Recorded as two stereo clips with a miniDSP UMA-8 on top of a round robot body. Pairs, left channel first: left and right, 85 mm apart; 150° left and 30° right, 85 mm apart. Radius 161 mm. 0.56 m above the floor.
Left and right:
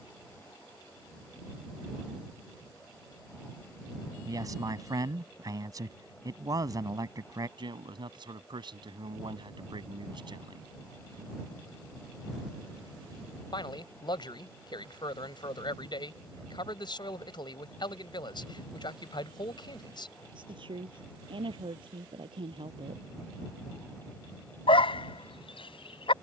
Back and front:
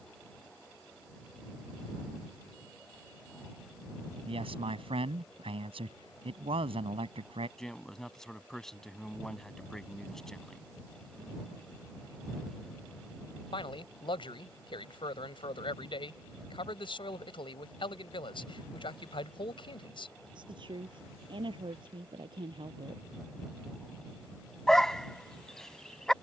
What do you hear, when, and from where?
4.2 s a man speaking: 40° right
7.6 s a man speaking: 125° right
13.5 s a man speaking: 125° left
20.4 s a woman speaking: 60° right
24.7 s a dog barking: 65° left